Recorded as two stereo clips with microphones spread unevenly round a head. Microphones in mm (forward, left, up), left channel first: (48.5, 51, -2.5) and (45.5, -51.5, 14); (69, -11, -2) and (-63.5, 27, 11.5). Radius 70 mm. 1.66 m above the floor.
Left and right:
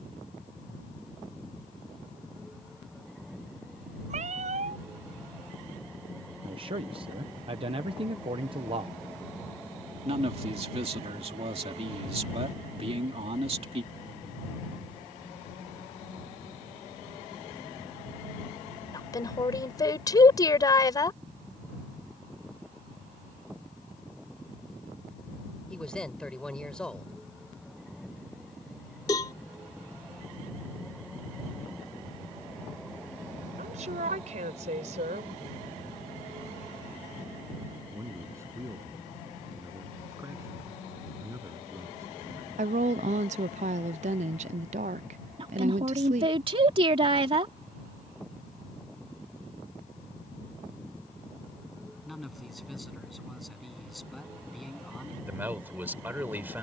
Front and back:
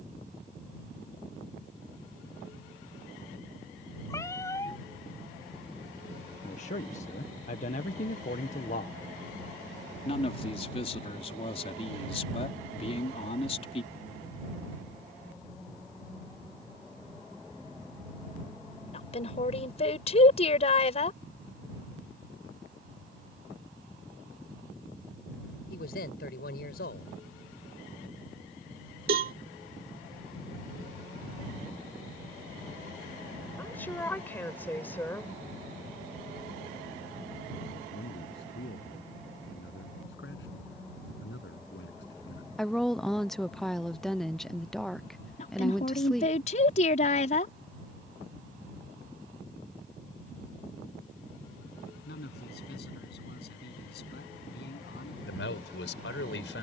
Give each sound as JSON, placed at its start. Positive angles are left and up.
{"t": 4.1, "sound": "a cat meowing", "azimuth_deg": -90}
{"t": 6.4, "sound": "a man speaking", "azimuth_deg": -60}
{"t": 10.0, "sound": "a man speaking", "azimuth_deg": -70}
{"t": 18.9, "sound": "a woman speaking", "azimuth_deg": 30}
{"t": 25.7, "sound": "a man speaking", "azimuth_deg": 5}
{"t": 29.1, "sound": "a cowbell", "azimuth_deg": 155}
{"t": 33.6, "sound": "a woman speaking", "azimuth_deg": -95}
{"t": 37.9, "sound": "a man speaking", "azimuth_deg": -30}
{"t": 42.6, "sound": "a woman speaking", "azimuth_deg": -105}
{"t": 45.4, "sound": "a woman speaking", "azimuth_deg": -60}
{"t": 52.0, "sound": "a man speaking", "azimuth_deg": -5}
{"t": 55.2, "sound": "a man speaking", "azimuth_deg": -20}